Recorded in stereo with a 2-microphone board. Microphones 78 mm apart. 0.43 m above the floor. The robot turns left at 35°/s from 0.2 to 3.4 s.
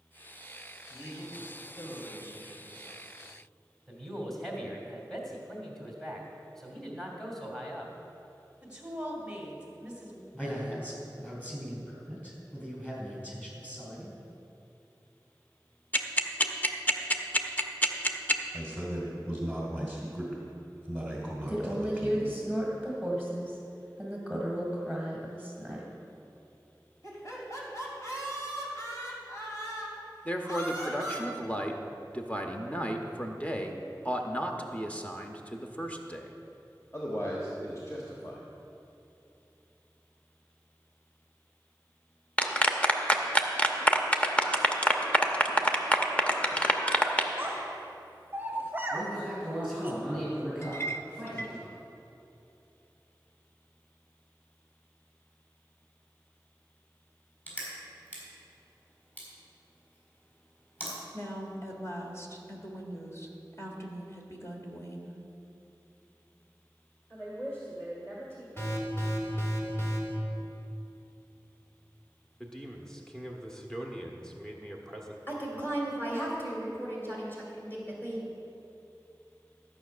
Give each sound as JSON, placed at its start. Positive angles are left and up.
{"t": 0.9, "sound": "a man speaking", "azimuth_deg": 90, "distance_m": 1.8}
{"t": 3.9, "sound": "a man speaking", "side_deg": 5, "distance_m": 2.5}
{"t": 8.6, "sound": "a woman speaking", "side_deg": -15, "distance_m": 2.5}
{"t": 10.3, "sound": "a man speaking", "side_deg": 20, "distance_m": 3.5}
{"t": 15.9, "sound": "ticking", "side_deg": 20, "distance_m": 0.7}
{"t": 18.5, "sound": "a man speaking", "side_deg": 5, "distance_m": 2.0}
{"t": 21.4, "sound": "a woman speaking", "side_deg": 10, "distance_m": 1.8}
{"t": 27.0, "sound": "laughter", "side_deg": 45, "distance_m": 3.5}
{"t": 30.2, "sound": "a man speaking", "side_deg": 20, "distance_m": 0.8}
{"t": 36.9, "sound": "a man speaking", "side_deg": 40, "distance_m": 1.3}
{"t": 42.4, "sound": "a clap", "side_deg": 15, "distance_m": 0.7}
{"t": 47.4, "sound": "a child speaking", "side_deg": -20, "distance_m": 1.4}
{"t": 48.9, "sound": "a man speaking", "side_deg": 20, "distance_m": 4.5}
{"t": 50.6, "sound": "a clink", "side_deg": 30, "distance_m": 0.7}
{"t": 57.5, "sound": "crushing", "side_deg": 20, "distance_m": 4.0}
{"t": 61.1, "sound": "a woman speaking", "side_deg": 35, "distance_m": 1.6}
{"t": 67.1, "sound": "a woman speaking", "side_deg": 20, "distance_m": 1.8}
{"t": 68.6, "sound": "an alarm", "side_deg": 30, "distance_m": 2.5}
{"t": 72.4, "sound": "a man speaking", "side_deg": 10, "distance_m": 1.2}
{"t": 75.3, "sound": "a woman speaking", "side_deg": 25, "distance_m": 2.0}